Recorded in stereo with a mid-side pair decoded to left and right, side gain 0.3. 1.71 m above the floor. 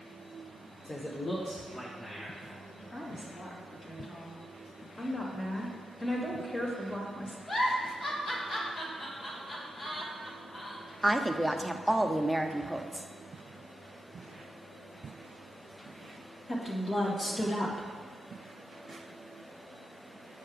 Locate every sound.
0.8 s a man speaking: 35° left, 1.0 m; by 2.6 s 70° left, 2.5 m
2.7 s a woman speaking: 55° left, 2.5 m
5.0 s a woman speaking: 40° left, 2 m
7.5 s a giggle: 60° left, 1.7 m
11.0 s a woman speaking: 5° left, 0.8 m
16.5 s a woman speaking: 55° left, 1.8 m